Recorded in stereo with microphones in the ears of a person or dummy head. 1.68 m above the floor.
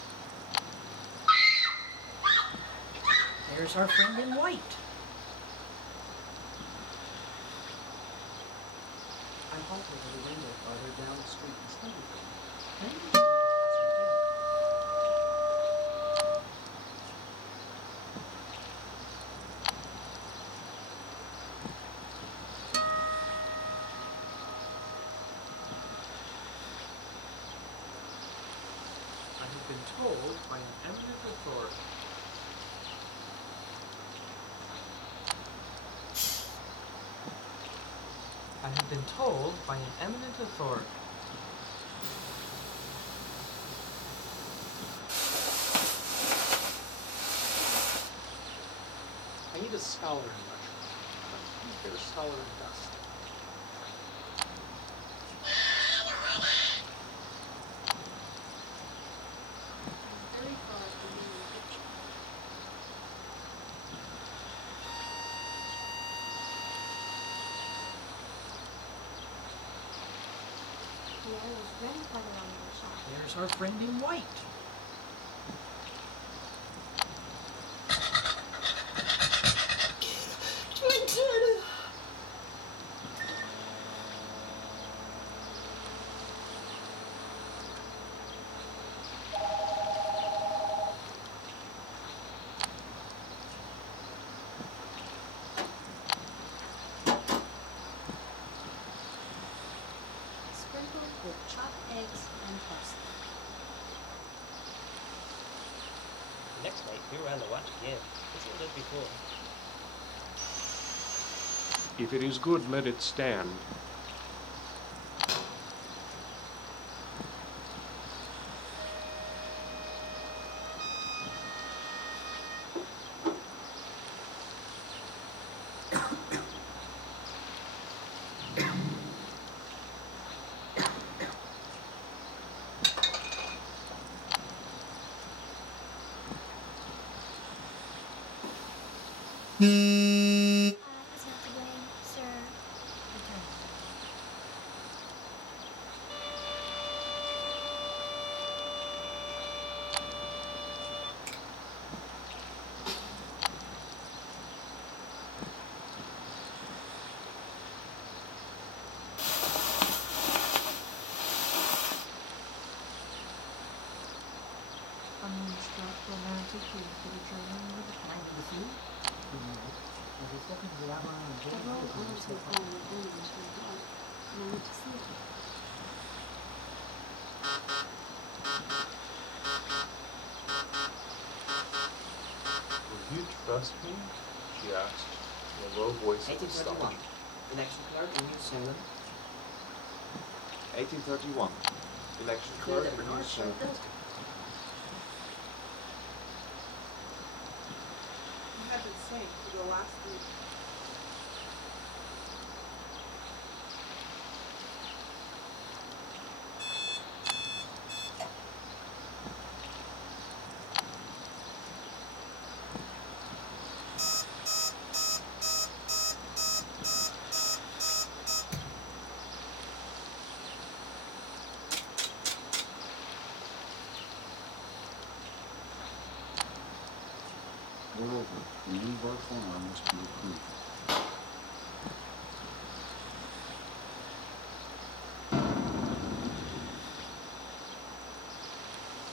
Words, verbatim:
There's our friend in white. I'm hoping the window farther down the street is hungry. I have been told by an eminent authority I have been told by an eminent authority. I need a scholar in mushrooms. Who's better scholar in dust? Very far from being a picture. The air was very far along the other side. There's our friend in white. With chopped eggs and parsley. Next night, we were on the watch again. This one did before. If it is good, let it stand. Uh, is that the way, sir? Return. A moonstruck romantic for the journey with the kind of the sea. Several hours have gone and English went out, and I went to sleep. Will you trust me? She asked, in a low voice of astonishment. Election clerk in New Salem. eighteen thirty-one. Election clerk in New Salem. You had been saying for the last week. Moreover, the new birth form must be approved.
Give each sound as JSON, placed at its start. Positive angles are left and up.
{"t": 1.3, "sound": "a scream", "side_deg": 5, "distance_m": 0.5}
{"t": 3.5, "sound": "a man speaking", "side_deg": -50, "distance_m": 1.1}
{"t": 9.5, "sound": "a woman speaking", "side_deg": -45, "distance_m": 2.0}
{"t": 13.1, "sound": "a guitar", "side_deg": -25, "distance_m": 0.5}
{"t": 22.7, "sound": "a guitar", "side_deg": -80, "distance_m": 0.5}
{"t": 29.4, "sound": "a man speaking", "side_deg": -80, "distance_m": 1.1}
{"t": 36.1, "sound": "a hiss", "side_deg": 50, "distance_m": 0.9}
{"t": 38.6, "sound": "a man speaking", "side_deg": 25, "distance_m": 1.0}
{"t": 42.0, "sound": "a hiss", "side_deg": -35, "distance_m": 1.6}
{"t": 45.1, "sound": "a whoosh", "side_deg": -45, "distance_m": 1.3}
{"t": 49.5, "sound": "a man speaking", "side_deg": 30, "distance_m": 1.1}
{"t": 55.4, "sound": "a shout", "side_deg": -30, "distance_m": 1.7}
{"t": 60.0, "sound": "a woman speaking", "side_deg": -75, "distance_m": 1.3}
{"t": 64.8, "sound": "a violin", "side_deg": -35, "distance_m": 1.7}
{"t": 71.2, "sound": "a woman speaking", "side_deg": -40, "distance_m": 2.0}
{"t": 73.1, "sound": "a man speaking", "side_deg": -60, "distance_m": 1.3}
{"t": 77.9, "sound": "breathing", "side_deg": 40, "distance_m": 1.3}
{"t": 80.0, "sound": "a sneeze", "side_deg": 35, "distance_m": 0.8}
{"t": 83.2, "sound": "a microwave", "side_deg": -50, "distance_m": 0.7}
{"t": 89.1, "sound": "a phone ringing", "side_deg": -30, "distance_m": 1.2}
{"t": 95.6, "sound": "a door slam", "side_deg": -40, "distance_m": 2.0}
{"t": 100.5, "sound": "a woman speaking", "side_deg": -55, "distance_m": 1.2}
{"t": 106.5, "sound": "a man speaking", "side_deg": 40, "distance_m": 0.8}
{"t": 110.4, "sound": "sawing", "side_deg": -70, "distance_m": 2.0}
{"t": 112.0, "sound": "a man speaking", "side_deg": 5, "distance_m": 0.5}
{"t": 115.3, "sound": "an explosion", "side_deg": 45, "distance_m": 0.9}
{"t": 118.8, "sound": "a flute", "side_deg": -50, "distance_m": 0.6}
{"t": 122.8, "sound": "dishes clattering", "side_deg": -55, "distance_m": 2.5}
{"t": 125.9, "sound": "a cough", "side_deg": -70, "distance_m": 1.5}
{"t": 132.8, "sound": "dishes clattering", "side_deg": -65, "distance_m": 2.0}
{"t": 138.4, "sound": "a phone buzzing", "side_deg": -45, "distance_m": 1.3}
{"t": 140.8, "sound": "a woman speaking", "side_deg": 50, "distance_m": 1.0}
{"t": 146.1, "sound": "a violin", "side_deg": 5, "distance_m": 0.7}
{"t": 151.3, "sound": "a finger snap", "side_deg": -55, "distance_m": 1.1}
{"t": 152.9, "sound": "a snare drum", "side_deg": -5, "distance_m": 1.4}
{"t": 159.2, "sound": "a whoosh", "side_deg": 45, "distance_m": 0.6}
{"t": 165.2, "sound": "a woman speaking", "side_deg": -25, "distance_m": 1.1}
{"t": 168.0, "sound": "a man speaking", "side_deg": -30, "distance_m": 1.9}
{"t": 171.5, "sound": "a woman speaking", "side_deg": -45, "distance_m": 2.5}
{"t": 177.4, "sound": "an alarm", "side_deg": -55, "distance_m": 1.9}
{"t": 182.9, "sound": "a man speaking", "side_deg": 30, "distance_m": 1.3}
{"t": 186.2, "sound": "a man speaking", "side_deg": -45, "distance_m": 2.5}
{"t": 190.7, "sound": "a man speaking", "side_deg": 40, "distance_m": 0.8}
{"t": 192.5, "sound": "a man speaking", "side_deg": -80, "distance_m": 2.0}
{"t": 198.6, "sound": "a woman speaking", "side_deg": -55, "distance_m": 2.0}
{"t": 206.6, "sound": "an alarm clock", "side_deg": -35, "distance_m": 2.0}
{"t": 208.2, "sound": "dripping", "side_deg": -45, "distance_m": 1.8}
{"t": 214.0, "sound": "an alarm clock", "side_deg": -40, "distance_m": 1.7}
{"t": 218.5, "sound": "a thud", "side_deg": -55, "distance_m": 2.5}
{"t": 221.7, "sound": "a gunshot", "side_deg": -70, "distance_m": 0.9}
{"t": 227.9, "sound": "a man speaking", "side_deg": -35, "distance_m": 1.1}
{"t": 230.9, "sound": "an explosion", "side_deg": 5, "distance_m": 1.5}
{"t": 235.3, "sound": "an explosion", "side_deg": -25, "distance_m": 1.8}